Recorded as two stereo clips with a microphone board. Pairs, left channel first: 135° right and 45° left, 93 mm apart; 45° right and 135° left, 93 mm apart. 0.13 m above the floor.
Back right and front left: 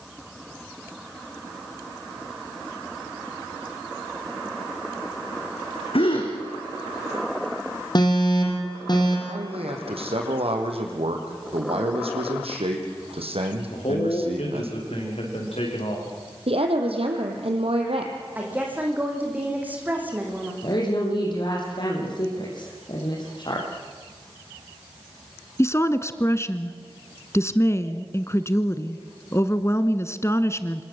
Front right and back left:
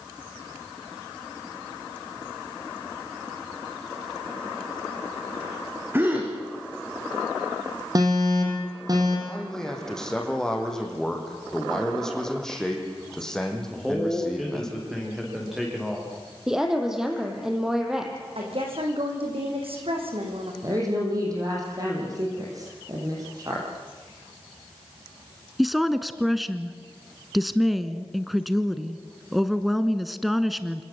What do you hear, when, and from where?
5.9 s a gasp: 155° right, 5 m
8.0 s an alarm: 175° right, 5.5 m
9.3 s a man speaking: 40° left, 5 m
13.7 s a man speaking: 135° right, 10 m
16.5 s a woman speaking: 50° left, 5 m
18.4 s a woman speaking: 115° left, 7 m
20.6 s a woman speaking: 175° right, 6 m
25.6 s a woman speaking: 135° right, 1.2 m